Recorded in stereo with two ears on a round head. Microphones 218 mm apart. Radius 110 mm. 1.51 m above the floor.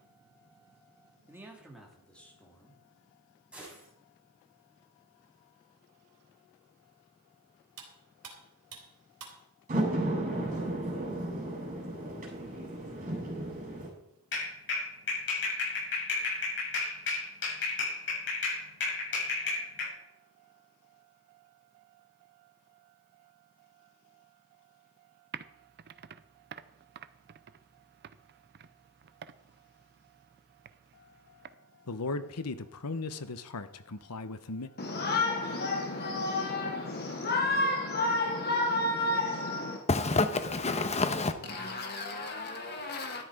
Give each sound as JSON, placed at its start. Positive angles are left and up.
{"t": 1.3, "sound": "a man speaking", "side_deg": -10, "distance_m": 2.5}
{"t": 3.5, "sound": "a gunshot", "side_deg": -5, "distance_m": 7.0}
{"t": 7.8, "sound": "cutlery clinking", "side_deg": -70, "distance_m": 3.5}
{"t": 9.7, "sound": "a door slam", "side_deg": -35, "distance_m": 7.5}
{"t": 14.3, "sound": "a clap", "side_deg": 50, "distance_m": 7.5}
{"t": 25.3, "sound": "typing on a keyboard", "side_deg": -45, "distance_m": 0.6}
{"t": 31.9, "sound": "a man speaking", "side_deg": 65, "distance_m": 0.9}
{"t": 34.8, "sound": "a shout", "side_deg": 45, "distance_m": 1.3}
{"t": 39.9, "sound": "a zipper", "side_deg": 25, "distance_m": 0.8}
{"t": 41.4, "sound": "a zipper", "side_deg": 40, "distance_m": 1.7}